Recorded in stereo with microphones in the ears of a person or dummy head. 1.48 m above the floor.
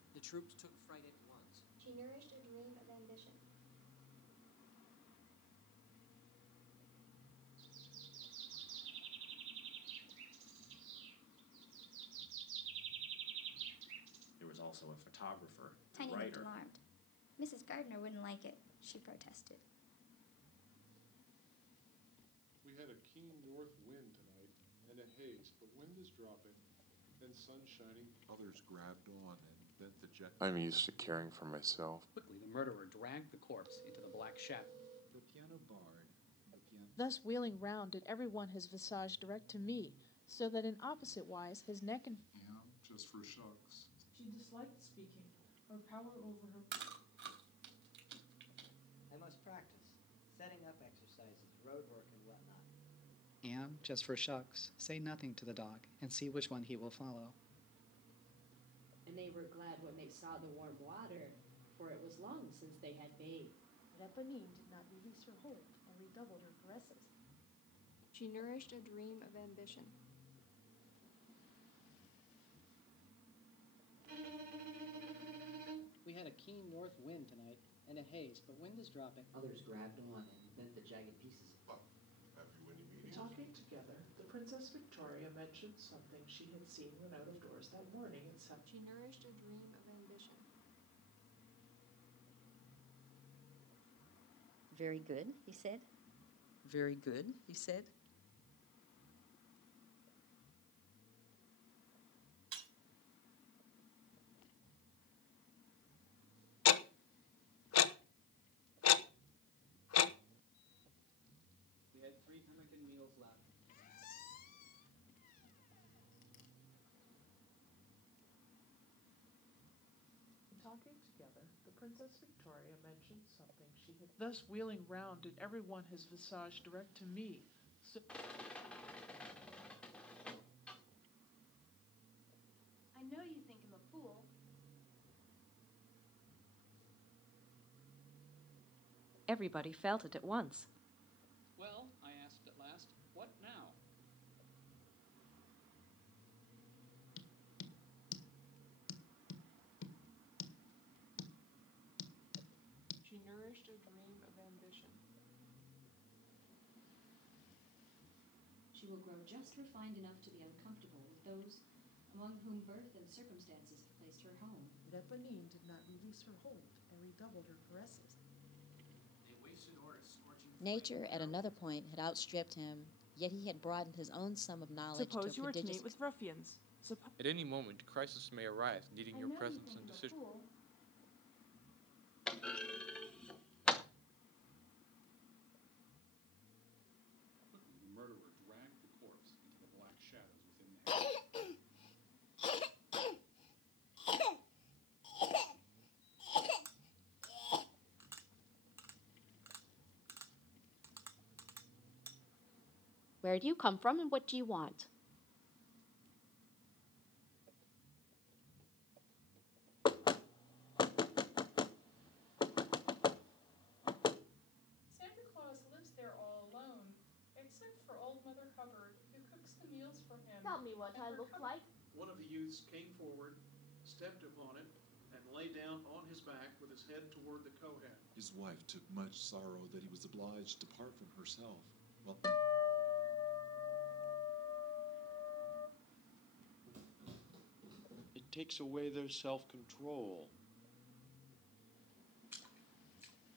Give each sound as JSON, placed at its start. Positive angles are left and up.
{"t": 0.1, "sound": "a man speaking", "side_deg": 65, "distance_m": 0.6}
{"t": 1.8, "sound": "a woman speaking", "side_deg": -85, "distance_m": 6.5}
{"t": 7.6, "sound": "a bird", "side_deg": -65, "distance_m": 5.5}
{"t": 14.4, "sound": "a man speaking", "side_deg": 50, "distance_m": 2.5}
{"t": 15.9, "sound": "a woman speaking", "side_deg": 50, "distance_m": 1.4}
{"t": 22.6, "sound": "a man speaking", "side_deg": -35, "distance_m": 2.0}
{"t": 28.3, "sound": "a man speaking", "side_deg": -80, "distance_m": 1.1}
{"t": 30.4, "sound": "a man speaking", "side_deg": -10, "distance_m": 0.7}
{"t": 32.2, "sound": "a man speaking", "side_deg": 40, "distance_m": 1.2}
{"t": 33.6, "sound": "a phone ringing", "side_deg": -40, "distance_m": 3.5}
{"t": 35.1, "sound": "a man speaking", "side_deg": -65, "distance_m": 1.7}
{"t": 37.0, "sound": "a woman speaking", "side_deg": 20, "distance_m": 0.7}
{"t": 42.3, "sound": "a man speaking", "side_deg": 80, "distance_m": 3.5}
{"t": 44.1, "sound": "a woman speaking", "side_deg": 10, "distance_m": 3.5}
{"t": 46.7, "sound": "chewing", "side_deg": -55, "distance_m": 4.0}
{"t": 49.1, "sound": "a man speaking", "side_deg": 30, "distance_m": 2.5}
{"t": 53.4, "sound": "a man speaking", "side_deg": 10, "distance_m": 0.7}
{"t": 59.1, "sound": "a woman speaking", "side_deg": -45, "distance_m": 3.0}
{"t": 63.9, "sound": "a woman speaking", "side_deg": 15, "distance_m": 2.0}
{"t": 68.1, "sound": "a woman speaking", "side_deg": 40, "distance_m": 0.7}
{"t": 74.0, "sound": "a violin", "side_deg": -55, "distance_m": 3.0}
{"t": 76.0, "sound": "a man speaking", "side_deg": 40, "distance_m": 1.0}
{"t": 79.3, "sound": "a man speaking", "side_deg": -75, "distance_m": 3.5}
{"t": 81.7, "sound": "a man speaking", "side_deg": -80, "distance_m": 5.0}
{"t": 83.0, "sound": "a woman speaking", "side_deg": -75, "distance_m": 3.5}
{"t": 88.7, "sound": "a woman speaking", "side_deg": -75, "distance_m": 1.6}
{"t": 94.7, "sound": "a woman speaking", "side_deg": -40, "distance_m": 0.5}
{"t": 96.6, "sound": "a woman speaking", "side_deg": 75, "distance_m": 0.6}
{"t": 102.5, "sound": "breaking glass", "side_deg": -75, "distance_m": 5.5}
{"t": 106.7, "sound": "ticking", "side_deg": 75, "distance_m": 1.0}
{"t": 111.9, "sound": "a man speaking", "side_deg": -80, "distance_m": 2.5}
{"t": 113.7, "sound": "a squeak", "side_deg": 40, "distance_m": 1.4}
{"t": 120.5, "sound": "a woman speaking", "side_deg": 5, "distance_m": 1.5}
{"t": 124.2, "sound": "a woman speaking", "side_deg": 0, "distance_m": 1.2}
{"t": 128.1, "sound": "a rattle", "side_deg": 0, "distance_m": 2.0}
{"t": 132.9, "sound": "a woman speaking", "side_deg": -5, "distance_m": 3.5}
{"t": 139.3, "sound": "a woman speaking", "side_deg": -15, "distance_m": 0.6}
{"t": 141.6, "sound": "a man speaking", "side_deg": -45, "distance_m": 2.5}
{"t": 147.2, "sound": "tapping", "side_deg": 80, "distance_m": 1.7}
{"t": 153.0, "sound": "a woman speaking", "side_deg": -15, "distance_m": 2.5}
{"t": 158.7, "sound": "a woman speaking", "side_deg": -40, "distance_m": 3.5}
{"t": 164.9, "sound": "a woman speaking", "side_deg": 60, "distance_m": 1.6}
{"t": 169.2, "sound": "a man speaking", "side_deg": 70, "distance_m": 5.5}
{"t": 170.6, "sound": "a woman speaking", "side_deg": 25, "distance_m": 0.5}
{"t": 174.9, "sound": "a woman speaking", "side_deg": 5, "distance_m": 0.6}
{"t": 177.2, "sound": "a man speaking", "side_deg": -50, "distance_m": 0.6}
{"t": 179.1, "sound": "a woman speaking", "side_deg": 15, "distance_m": 2.5}
{"t": 182.3, "sound": "a clunk", "side_deg": 0, "distance_m": 1.0}
{"t": 187.5, "sound": "a man speaking", "side_deg": -50, "distance_m": 2.5}
{"t": 190.9, "sound": "a cough", "side_deg": 35, "distance_m": 0.6}
{"t": 196.7, "sound": "cutlery clinking", "side_deg": -10, "distance_m": 1.1}
{"t": 203.2, "sound": "a woman speaking", "side_deg": 10, "distance_m": 0.6}
{"t": 209.8, "sound": "knocking", "side_deg": 15, "distance_m": 0.6}
{"t": 214.9, "sound": "a woman speaking", "side_deg": 30, "distance_m": 7.5}
{"t": 220.4, "sound": "a woman speaking", "side_deg": 10, "distance_m": 1.2}
{"t": 221.9, "sound": "a man speaking", "side_deg": -75, "distance_m": 5.0}
{"t": 228.2, "sound": "a man speaking", "side_deg": -55, "distance_m": 1.5}
{"t": 232.2, "sound": "a guitar", "side_deg": 15, "distance_m": 1.6}
{"t": 236.4, "sound": "running footsteps", "side_deg": -50, "distance_m": 3.0}
{"t": 238.2, "sound": "a man speaking", "side_deg": 0, "distance_m": 1.0}
{"t": 242.3, "sound": "a splash", "side_deg": -15, "distance_m": 4.5}